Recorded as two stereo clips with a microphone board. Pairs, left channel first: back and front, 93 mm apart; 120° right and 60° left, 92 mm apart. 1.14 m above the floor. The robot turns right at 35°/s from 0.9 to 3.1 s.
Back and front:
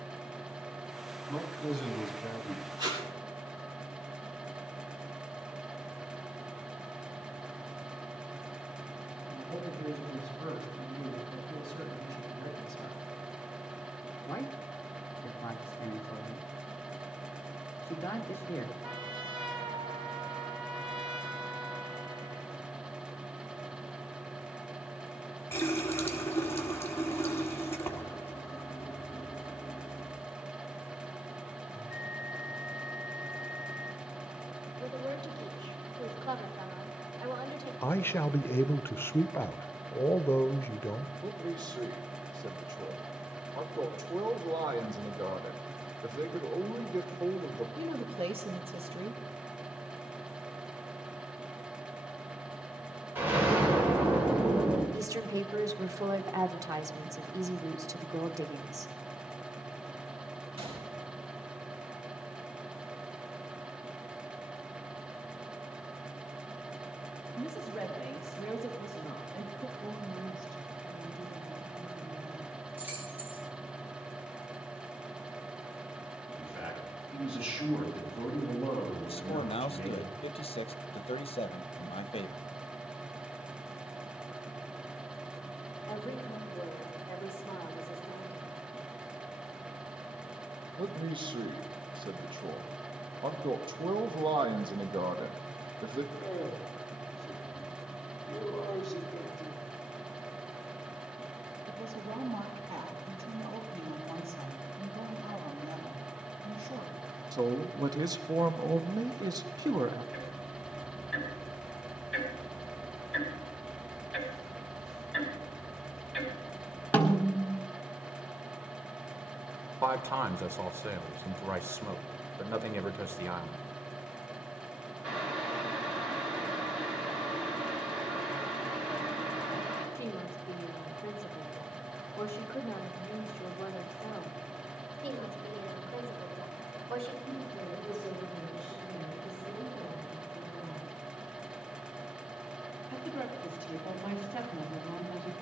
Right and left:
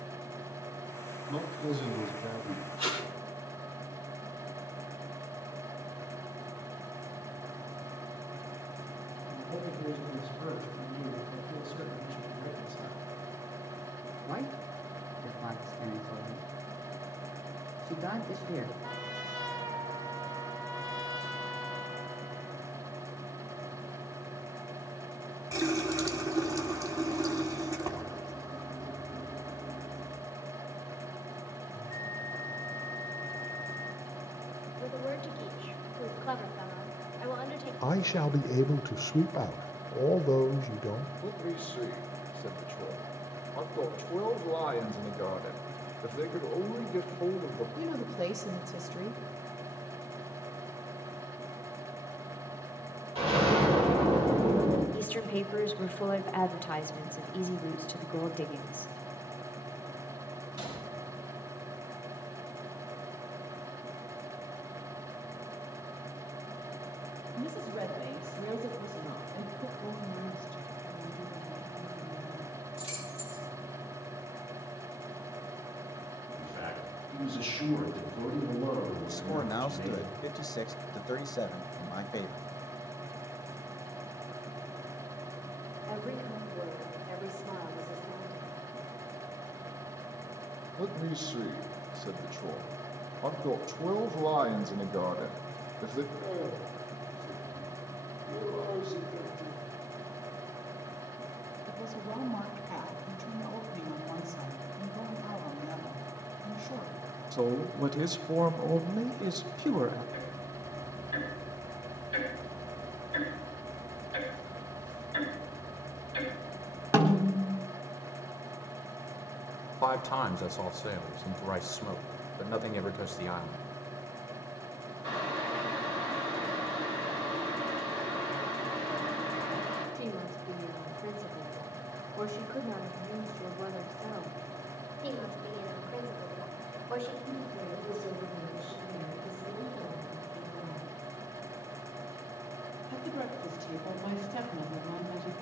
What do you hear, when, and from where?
1.3 s a man speaking: 70° left, 2 m; by 2.7 s 115° left, 2 m
2.8 s tape being pulled: 40° left, 4.5 m; by 3.0 s 50° left, 4.5 m
9.3 s a man speaking: 50° left, 6 m
14.2 s a man speaking: 115° left, 1.5 m
18.8 s a trumpet: 15° left, 1.8 m
25.5 s a running tap: 115° left, 1.3 m
31.7 s a bell: 65° right, 1.6 m
34.8 s a woman speaking: 45° right, 2 m
37.8 s a man speaking: 130° right, 0.6 m
41.2 s a man speaking: 45° right, 1.6 m
47.8 s a woman speaking: 5° left, 1.9 m
53.1 s an explosion: 70° left, 3.5 m
54.9 s a woman speaking: 50° right, 1.1 m
60.6 s a gunshot: 20° left, 4 m
67.4 s a woman speaking: 85° left, 2 m
69.8 s a woman speaking: 40° right, 2.5 m
72.8 s keys jangling: 70° left, 8 m
76.4 s a man speaking: 80° left, 7.5 m
79.1 s a man speaking: 170° right, 0.6 m
85.9 s a woman speaking: 115° left, 2.5 m
90.8 s a man speaking: 20° left, 1.2 m
96.1 s a man speaking: 90° left, 3.5 m
101.7 s a woman speaking: 5° left, 2.5 m
107.3 s a man speaking: 30° left, 1.0 m
110.1 s ticking: 90° left, 4.5 m
116.9 s a snare drum: 115° left, 1.3 m
119.8 s a man speaking: 65° right, 1.0 m
125.0 s boiling: 80° left, 6 m
129.9 s a woman speaking: 115° left, 1.6 m
135.0 s a woman speaking: 5° right, 4 m
137.3 s a woman speaking: 80° left, 8.5 m
142.9 s a woman speaking: 75° left, 3.5 m